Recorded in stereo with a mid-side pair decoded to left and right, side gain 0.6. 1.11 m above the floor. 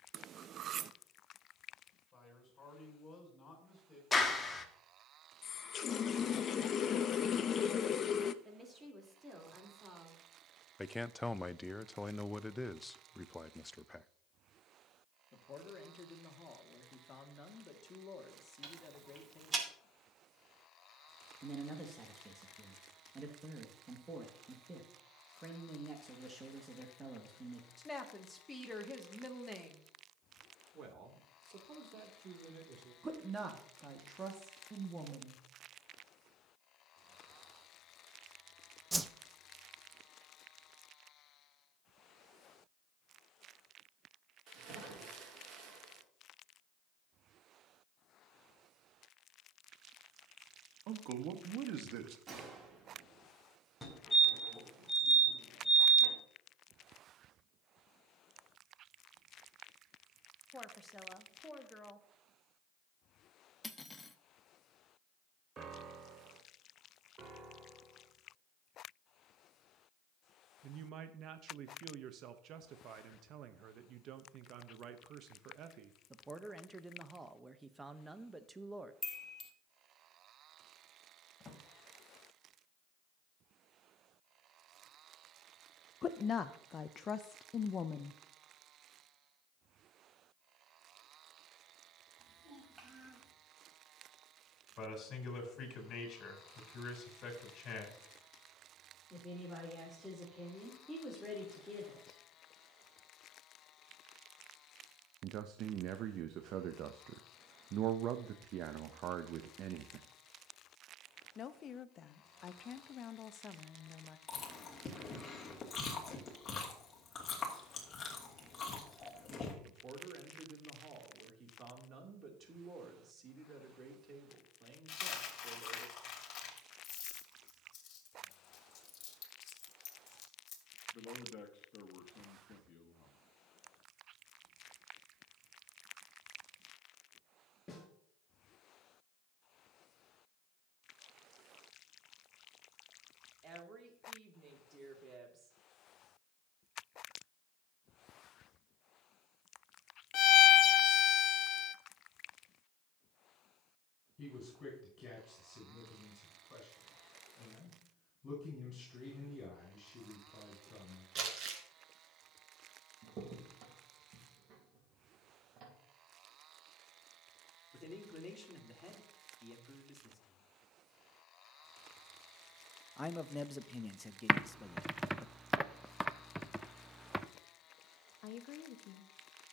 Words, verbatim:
Cyrus Harding was not mistaken. The mystery was still unsolved. I can't tell, my dear, till I know what it is, replied Mister Peck. The porter entered in the hall, where he found none but two lords seated at a great table. And then another set of face appeared, and a third, and fourth, and fifth, craning their necks over the shoulders of their fellows, and they... Snap and Speed are his middle name. Well, suppose that two-unit is... Put not thy trust in woman. Uncle, what wood is this? Poor Priscilla. Poor girl. And you might naturally feel yourself justified in telling her that you don't think I'm the right person for Effie. The porter entered in the hall, where he found none but two lords. Put not thy trust in woman. But a singular freak of nature, a curious effect of chance. If anybody asked his opinion, he was ready to give it. Dusty never used a feather duster, nor rubbed the piano hard with anything. No fear of that. I tramped around all summer and know my... The porter entered in the hall, where he found none but two lords seated at a great table, playing chess for their... Below the decks there were some fifty alone. Every evening, dear Bibbs. He was quick to catch the significance of the question, and, looking him straight in the eye, she replied calmly, with an inclination of the head, the Emperor dismissed him. I'm of Neb's opinion, said Gideon Spilett. I agree with you.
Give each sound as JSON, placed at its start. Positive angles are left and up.
{"t": 0.1, "sound": "cutlery clinking", "azimuth_deg": -50, "distance_m": 0.6}
{"t": 2.1, "sound": "a man speaking", "azimuth_deg": 30, "distance_m": 6.5}
{"t": 4.1, "sound": "a clap", "azimuth_deg": 15, "distance_m": 1.6}
{"t": 5.4, "sound": "a running tap", "azimuth_deg": 40, "distance_m": 0.7}
{"t": 8.4, "sound": "a woman speaking", "azimuth_deg": -20, "distance_m": 3.5}
{"t": 10.8, "sound": "a man speaking", "azimuth_deg": 5, "distance_m": 0.5}
{"t": 15.3, "sound": "a man speaking", "azimuth_deg": 35, "distance_m": 2.0}
{"t": 18.6, "sound": "ticking", "azimuth_deg": -30, "distance_m": 2.5}
{"t": 21.4, "sound": "a man speaking", "azimuth_deg": -25, "distance_m": 1.9}
{"t": 27.8, "sound": "a woman speaking", "azimuth_deg": 10, "distance_m": 2.0}
{"t": 30.7, "sound": "a man speaking", "azimuth_deg": -55, "distance_m": 3.0}
{"t": 33.0, "sound": "a woman speaking", "azimuth_deg": -30, "distance_m": 1.9}
{"t": 38.9, "sound": "a whoosh", "azimuth_deg": -15, "distance_m": 0.6}
{"t": 44.5, "sound": "a splash", "azimuth_deg": -60, "distance_m": 4.5}
{"t": 50.9, "sound": "a man speaking", "azimuth_deg": -70, "distance_m": 1.4}
{"t": 52.3, "sound": "a gunshot", "azimuth_deg": -40, "distance_m": 3.0}
{"t": 53.8, "sound": "a fire alarm", "azimuth_deg": -5, "distance_m": 6.0}
{"t": 60.5, "sound": "a woman speaking", "azimuth_deg": 5, "distance_m": 1.8}
{"t": 63.6, "sound": "cutlery clinking", "azimuth_deg": 15, "distance_m": 1.0}
{"t": 65.6, "sound": "a piano", "azimuth_deg": -35, "distance_m": 1.7}
{"t": 67.2, "sound": "a piano", "azimuth_deg": -40, "distance_m": 2.0}
{"t": 70.6, "sound": "a man speaking", "azimuth_deg": -60, "distance_m": 0.9}
{"t": 76.1, "sound": "a man speaking", "azimuth_deg": -15, "distance_m": 0.9}
{"t": 79.0, "sound": "a chime", "azimuth_deg": 15, "distance_m": 1.3}
{"t": 81.4, "sound": "a drawer", "azimuth_deg": 20, "distance_m": 3.5}
{"t": 86.0, "sound": "a woman speaking", "azimuth_deg": 35, "distance_m": 0.6}
{"t": 92.2, "sound": "a child speaking", "azimuth_deg": -25, "distance_m": 4.0}
{"t": 94.8, "sound": "a man speaking", "azimuth_deg": 45, "distance_m": 3.5}
{"t": 99.1, "sound": "a woman speaking", "azimuth_deg": -10, "distance_m": 3.5}
{"t": 105.2, "sound": "a man speaking", "azimuth_deg": -60, "distance_m": 0.6}
{"t": 111.3, "sound": "a woman speaking", "azimuth_deg": 45, "distance_m": 0.8}
{"t": 114.3, "sound": "chewing", "azimuth_deg": 35, "distance_m": 2.5}
{"t": 119.6, "sound": "a man speaking", "azimuth_deg": -45, "distance_m": 3.0}
{"t": 124.9, "sound": "a dropped coin", "azimuth_deg": 50, "distance_m": 2.0}
{"t": 130.9, "sound": "a man speaking", "azimuth_deg": 50, "distance_m": 1.6}
{"t": 137.7, "sound": "a snare drum", "azimuth_deg": 20, "distance_m": 5.5}
{"t": 143.4, "sound": "a woman speaking", "azimuth_deg": -45, "distance_m": 2.5}
{"t": 150.1, "sound": "a violin", "azimuth_deg": 65, "distance_m": 0.7}
{"t": 154.2, "sound": "a man speaking", "azimuth_deg": 35, "distance_m": 6.5}
{"t": 161.2, "sound": "crumpling", "azimuth_deg": -55, "distance_m": 3.5}
{"t": 163.0, "sound": "a crack", "azimuth_deg": -60, "distance_m": 3.0}
{"t": 167.7, "sound": "a man speaking", "azimuth_deg": 15, "distance_m": 3.0}
{"t": 173.0, "sound": "a man speaking", "azimuth_deg": 15, "distance_m": 0.7}
{"t": 174.3, "sound": "typing on a keyboard", "azimuth_deg": -5, "distance_m": 0.5}
{"t": 178.2, "sound": "a woman speaking", "azimuth_deg": 65, "distance_m": 1.3}